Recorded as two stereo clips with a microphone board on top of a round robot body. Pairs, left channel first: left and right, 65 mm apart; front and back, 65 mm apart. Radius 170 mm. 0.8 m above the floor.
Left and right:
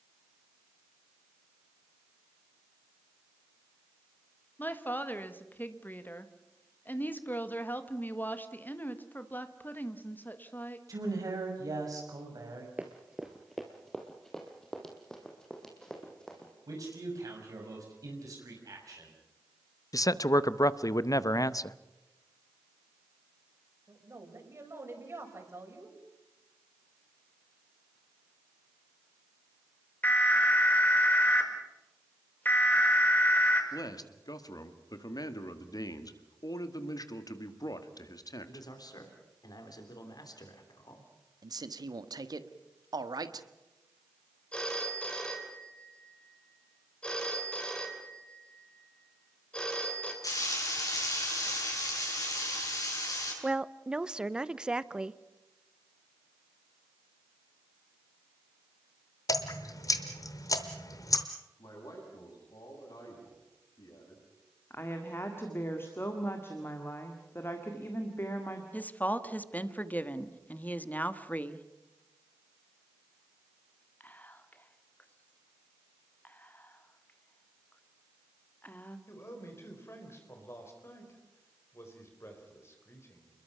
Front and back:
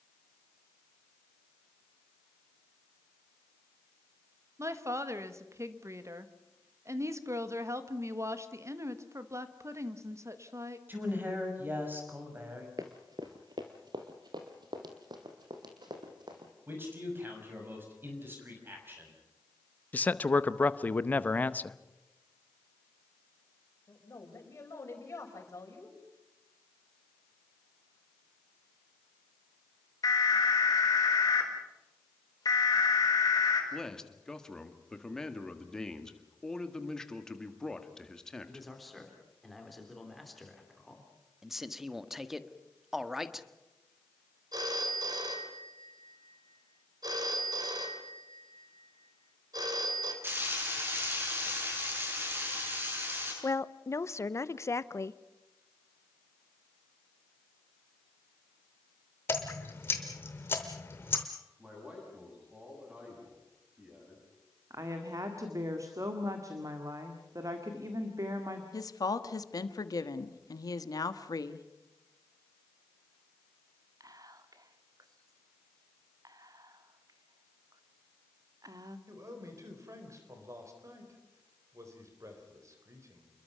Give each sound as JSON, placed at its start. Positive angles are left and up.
{"t": 4.6, "sound": "a woman speaking", "azimuth_deg": 145, "distance_m": 1.7}
{"t": 10.9, "sound": "a woman speaking", "azimuth_deg": -120, "distance_m": 6.0}
{"t": 12.8, "sound": "running footsteps", "azimuth_deg": -165, "distance_m": 0.8}
{"t": 16.7, "sound": "a man speaking", "azimuth_deg": -120, "distance_m": 6.0}
{"t": 19.9, "sound": "a man speaking", "azimuth_deg": 65, "distance_m": 0.9}
{"t": 23.9, "sound": "a woman speaking", "azimuth_deg": -40, "distance_m": 6.0}
{"t": 30.0, "sound": "an alarm", "azimuth_deg": 30, "distance_m": 5.5}
{"t": 33.7, "sound": "a man speaking", "azimuth_deg": 85, "distance_m": 2.0}
{"t": 38.5, "sound": "a man speaking", "azimuth_deg": 90, "distance_m": 3.5}
{"t": 41.4, "sound": "a man speaking", "azimuth_deg": -95, "distance_m": 1.5}
{"t": 44.5, "sound": "a phone ringing", "azimuth_deg": 165, "distance_m": 3.5}
{"t": 50.2, "sound": "frying", "azimuth_deg": 125, "distance_m": 7.5}
{"t": 53.4, "sound": "a woman speaking", "azimuth_deg": -15, "distance_m": 1.1}
{"t": 59.3, "sound": "dripping", "azimuth_deg": 65, "distance_m": 0.7}
{"t": 61.6, "sound": "a man speaking", "azimuth_deg": 110, "distance_m": 9.0}
{"t": 64.7, "sound": "a woman speaking", "azimuth_deg": 145, "distance_m": 1.9}
{"t": 68.7, "sound": "a woman speaking", "azimuth_deg": 25, "distance_m": 1.4}
{"t": 74.0, "sound": "whispering", "azimuth_deg": 155, "distance_m": 1.8}
{"t": 79.1, "sound": "a man speaking", "azimuth_deg": 140, "distance_m": 4.5}